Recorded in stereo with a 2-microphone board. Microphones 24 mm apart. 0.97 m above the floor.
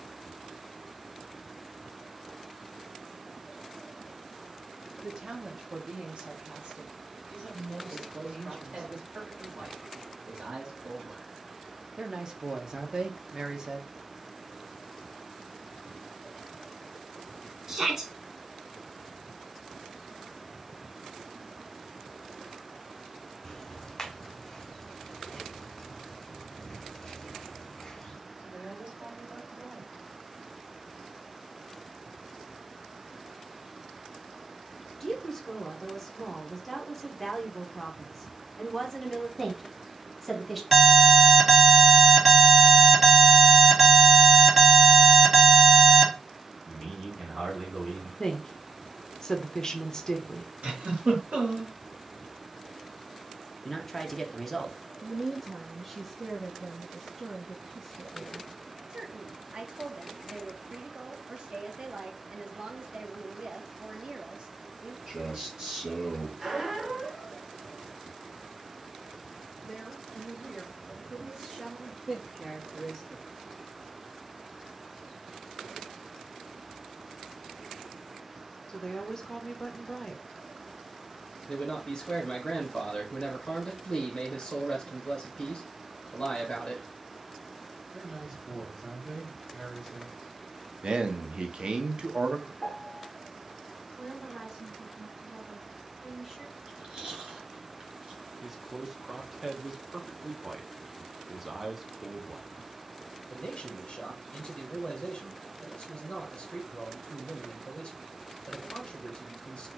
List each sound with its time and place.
5.0 s a woman speaking: 25° right (ahead or behind), 0.7 m; by 8.9 s 50° right (ahead or behind), 2 m
7.9 s a man speaking: 35° right (ahead or behind), 1.1 m
12.0 s a man speaking: 35° right (ahead or behind), 0.6 m
17.7 s a shout: 20° right (ahead or behind), 0.8 m
23.4 s ticking: 15° left (ahead or behind), 0.7 m
28.4 s a woman speaking: 60° right (ahead or behind), 1.9 m
35.0 s a woman speaking: 15° left (ahead or behind), 0.8 m
39.4 s a woman speaking: centre (ahead or behind), 1.0 m
40.7 s an alarm: 15° right (ahead or behind), 1.3 m
46.7 s a man speaking: centre (ahead or behind), 1.1 m
48.2 s a woman speaking: 30° left (ahead or behind), 0.6 m
50.6 s a giggle: 65° right (ahead or behind), 1.2 m
53.6 s a man speaking: 10° left (ahead or behind), 0.6 m
55.0 s a woman speaking: 5° right (ahead or behind), 1.4 m
58.9 s a woman speaking: 45° right (ahead or behind), 0.7 m
65.1 s a man speaking: 30° right (ahead or behind), 1.0 m
66.4 s a squeak: 25° right (ahead or behind), 0.9 m
69.6 s a woman speaking: 15° right (ahead or behind), 0.7 m
72.1 s a man speaking: 20° right (ahead or behind), 1.1 m
78.7 s a woman speaking: 30° left (ahead or behind), 0.6 m
81.5 s a man speaking: 25° left (ahead or behind), 1.1 m
87.9 s a man speaking: 10° right (ahead or behind), 1.0 m
90.8 s a man speaking: 45° right (ahead or behind), 0.6 m
92.6 s a piano: 25° left (ahead or behind), 0.5 m
94.0 s a woman speaking: 15° right (ahead or behind), 2.0 m
96.5 s chewing: 45° right (ahead or behind), 1.1 m
98.4 s a man speaking: 10° right (ahead or behind), 0.6 m
103.3 s a man speaking: 40° left (ahead or behind), 0.8 m